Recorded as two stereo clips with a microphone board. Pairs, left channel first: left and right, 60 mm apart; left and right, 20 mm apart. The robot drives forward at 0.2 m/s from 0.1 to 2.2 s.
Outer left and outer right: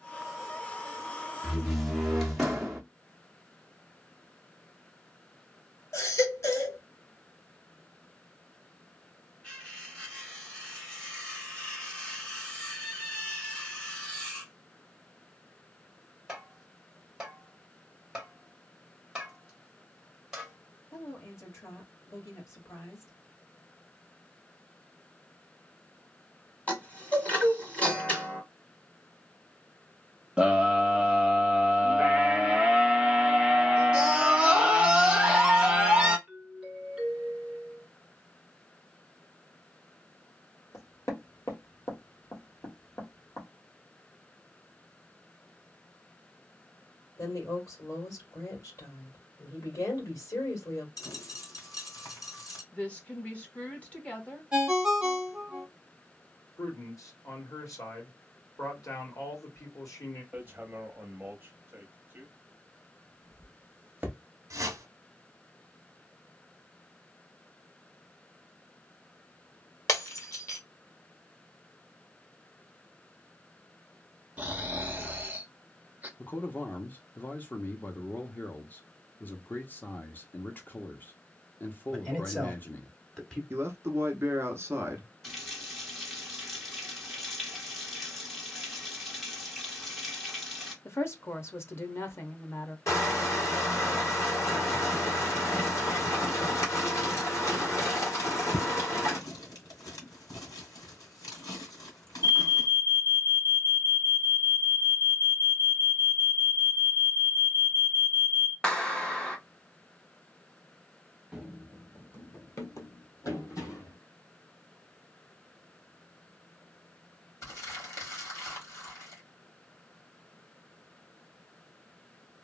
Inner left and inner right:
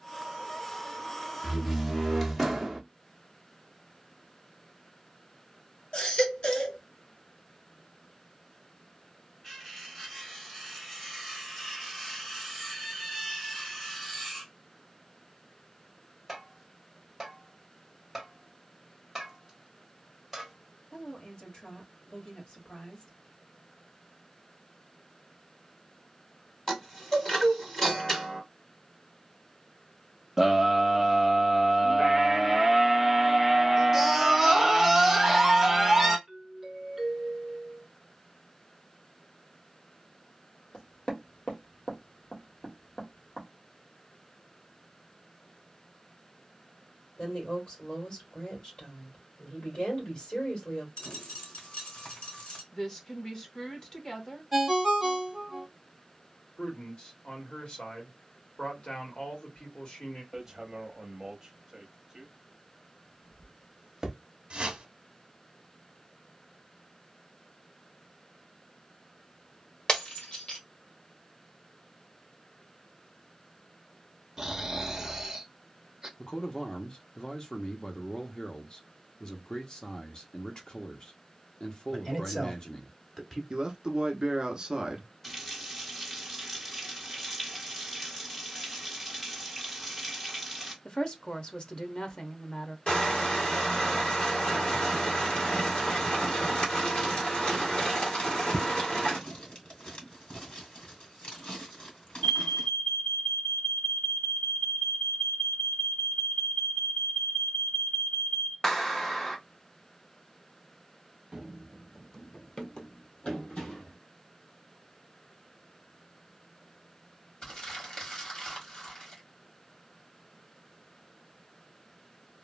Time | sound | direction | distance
1.4 | a door slam | centre (ahead or behind) | 0.8 m
5.9 | a baby crying | 55° left (ahead or behind) | 0.9 m
9.4 | cutlery clinking | 15° left (ahead or behind) | 1.4 m
16.3 | tapping | 10° right (ahead or behind) | 1.3 m
20.9 | a woman speaking | 50° left (ahead or behind) | 1.6 m
26.7 | a chime | 20° left (ahead or behind) | 1.3 m
30.4 | a scream | 15° right (ahead or behind) | 0.9 m
36.3 | a doorbell | 10° right (ahead or behind) | 0.9 m
40.7 | knocking | 60° left (ahead or behind) | 1.6 m
47.2 | a woman speaking | 65° left (ahead or behind) | 1.7 m
51.0 | a dropped coin | 85° left | 2.0 m
52.7 | a woman speaking | 25° left (ahead or behind) | 1.0 m
54.5 | a ringtone | 15° right (ahead or behind) | 0.7 m
56.6 | a man speaking | 65° left (ahead or behind) | 1.6 m
60.3 | hammering | 25° right (ahead or behind) | 0.8 m
64.5 | a whoosh | 60° right (ahead or behind) | 0.9 m
69.9 | breaking glass | 65° left (ahead or behind) | 1.2 m
74.4 | snoring | 25° right (ahead or behind) | 0.8 m
76.2 | a man speaking | 35° left (ahead or behind) | 0.7 m
81.9 | a man speaking | 10° left (ahead or behind) | 1.5 m
83.5 | a man speaking | 45° right (ahead or behind) | 0.9 m
85.2 | a running tap | centre (ahead or behind) | 1.1 m
90.8 | a woman speaking | 45° left (ahead or behind) | 0.7 m
92.9 | crushing | 60° left (ahead or behind) | 1.4 m
98.2 | a drawer | 85° left | 2 m
102.2 | an alarm | 55° left (ahead or behind) | 1.1 m
108.6 | a clap | 15° left (ahead or behind) | 0.8 m
111.3 | running footsteps | 10° right (ahead or behind) | 0.7 m
117.4 | crumpling | 50° left (ahead or behind) | 1.5 m